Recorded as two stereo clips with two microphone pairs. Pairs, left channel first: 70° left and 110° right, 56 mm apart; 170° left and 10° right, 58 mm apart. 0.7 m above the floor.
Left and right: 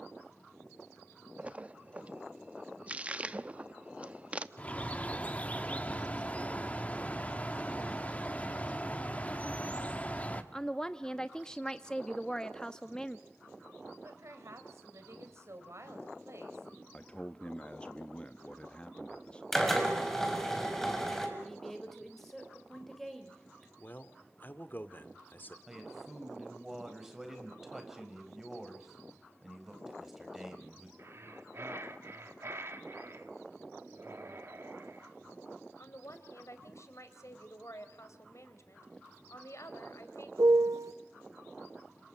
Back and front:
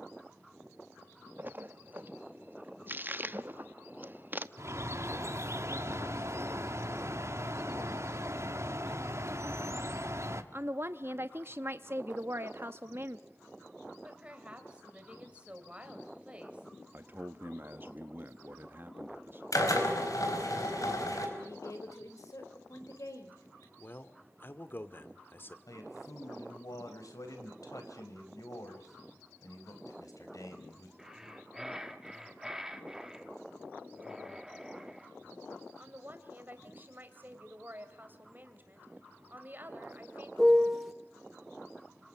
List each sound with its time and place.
1.4 s a splash: 50° right, 0.8 m
4.6 s a bird: 10° left, 1.4 m
10.5 s a woman speaking: straight ahead, 0.7 m
14.0 s a woman speaking: 80° right, 3 m
16.9 s a man speaking: 10° left, 0.7 m
19.5 s a drill: 155° left, 4.5 m
21.4 s a woman speaking: 155° left, 3.5 m
23.8 s a man speaking: 120° left, 1.7 m
25.7 s a man speaking: 165° left, 4.5 m
31.0 s breathing: 90° right, 1.8 m
35.8 s a woman speaking: 45° left, 3 m
40.4 s a piano: 100° right, 0.6 m